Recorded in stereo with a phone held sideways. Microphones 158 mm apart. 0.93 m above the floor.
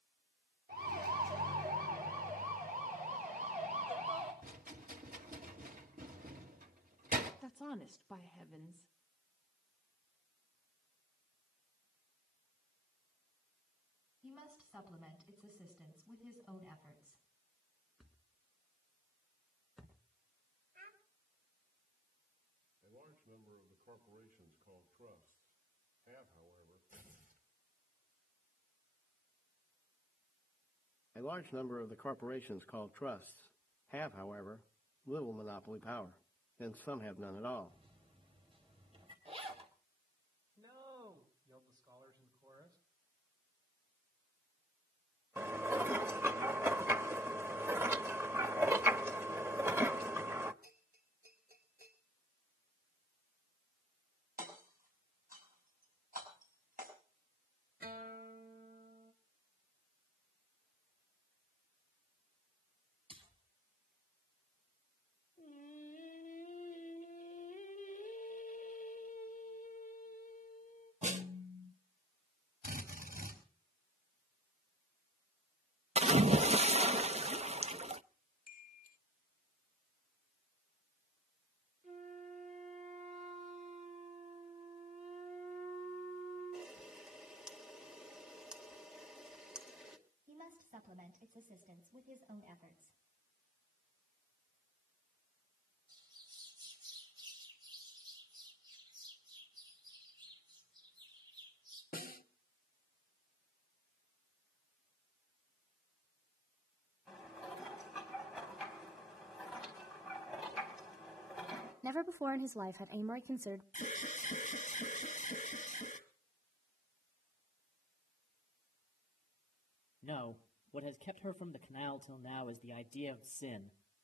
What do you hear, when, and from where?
0.7 s a siren: 75° right (ahead or behind), 4.5 m; by 4.3 s 45° right (ahead or behind), 6 m
4.4 s a rattle: 60° right (ahead or behind), 2 m
7.4 s a woman speaking: centre (ahead or behind), 1.4 m
14.2 s a woman speaking: 5° right (ahead or behind), 7 m
18.0 s a thud: centre (ahead or behind), 3.5 m
20.8 s a child speaking: 70° right (ahead or behind), 2.5 m
22.8 s a man speaking: 60° right (ahead or behind), 3.5 m
26.9 s tearing paper: 60° right (ahead or behind), 3.5 m
31.1 s a man speaking: 10° left (ahead or behind), 0.8 m
37.7 s a microwave: 35° right (ahead or behind), 3.5 m
39.2 s a zipper: 40° right (ahead or behind), 2.5 m
40.6 s a man speaking: 25° right (ahead or behind), 5 m
45.4 s dishes clattering: 15° right (ahead or behind), 0.7 m
50.6 s a bell: 75° right (ahead or behind), 3 m
54.4 s hammering: 60° right (ahead or behind), 6 m
57.8 s a guitar: 70° right (ahead or behind), 1.2 m
63.1 s a splash: 35° right (ahead or behind), 2.5 m
65.4 s singing: 55° left (ahead or behind), 1.8 m
71.0 s a snare drum: 50° right (ahead or behind), 1.1 m
72.6 s a drill: 70° right (ahead or behind), 4.5 m
76.0 s a splash: 45° right (ahead or behind), 0.5 m
78.5 s a chime: 65° left (ahead or behind), 0.8 m
81.8 s a flute: 50° right (ahead or behind), 2 m
86.5 s a camera shutter: 5° right (ahead or behind), 2.0 m
90.3 s a woman speaking: 55° right (ahead or behind), 5 m
95.9 s a bird: 30° right (ahead or behind), 3.5 m
101.9 s a snare drum: 70° left (ahead or behind), 1.2 m
107.1 s dishes clattering: 5° right (ahead or behind), 4.5 m
111.8 s a woman speaking: 15° right (ahead or behind), 0.6 m
113.7 s an alarm: 50° left (ahead or behind), 2 m
120.0 s a man speaking: 50° left (ahead or behind), 0.8 m